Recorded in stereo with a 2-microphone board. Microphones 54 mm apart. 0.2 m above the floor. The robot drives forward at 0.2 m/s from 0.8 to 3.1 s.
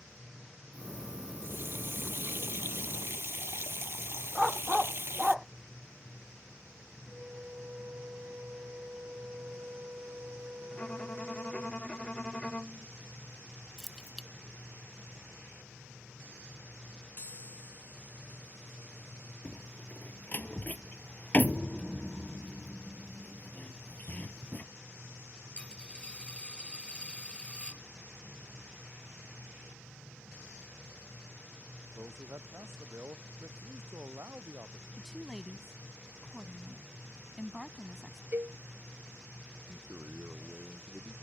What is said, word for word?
Those who have passed the bill refuse to allow the opportunity. The two ladies, accordingly, embarked on this expedition. Carry her away into the deep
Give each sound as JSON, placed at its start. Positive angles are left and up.
{"t": 1.4, "sound": "a running tap", "side_deg": -45}
{"t": 4.3, "sound": "a dog barking", "side_deg": 0}
{"t": 7.1, "sound": "a flute", "side_deg": -40}
{"t": 10.7, "sound": "a violin", "side_deg": 20}
{"t": 13.8, "sound": "keys jangling", "side_deg": 5}
{"t": 17.2, "sound": "a chime", "side_deg": 40}
{"t": 19.4, "sound": "a door slam", "side_deg": 35}
{"t": 25.6, "sound": "a dropped coin", "side_deg": 20}
{"t": 31.9, "sound": "a man speaking", "side_deg": -60}
{"t": 35.0, "sound": "a woman speaking", "side_deg": 0}
{"t": 38.3, "sound": "a cowbell", "side_deg": -40}
{"t": 39.7, "sound": "a man speaking", "side_deg": -50}